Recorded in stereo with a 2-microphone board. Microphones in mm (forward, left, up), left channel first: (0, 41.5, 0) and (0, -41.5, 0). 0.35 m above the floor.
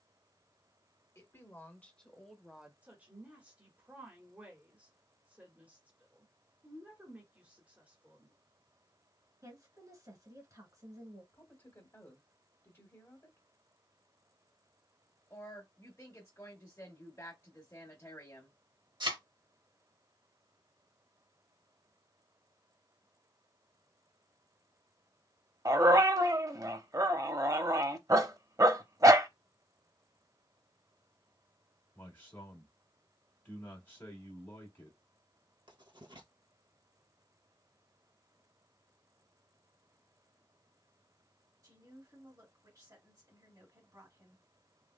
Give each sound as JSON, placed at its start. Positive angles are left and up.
{"t": 1.1, "sound": "a woman speaking", "side_deg": 35, "distance_m": 1.2}
{"t": 2.8, "sound": "a woman speaking", "side_deg": -20, "distance_m": 1.3}
{"t": 9.4, "sound": "a woman speaking", "side_deg": -45, "distance_m": 2.5}
{"t": 11.3, "sound": "a woman speaking", "side_deg": 30, "distance_m": 1.3}
{"t": 15.3, "sound": "a woman speaking", "side_deg": 30, "distance_m": 1.3}
{"t": 19.0, "sound": "a thud", "side_deg": -75, "distance_m": 1.7}
{"t": 25.6, "sound": "a dog barking", "side_deg": -45, "distance_m": 0.6}
{"t": 31.9, "sound": "a man speaking", "side_deg": 25, "distance_m": 1.6}
{"t": 35.7, "sound": "writing", "side_deg": -70, "distance_m": 1.3}
{"t": 41.6, "sound": "a woman speaking", "side_deg": -45, "distance_m": 2.0}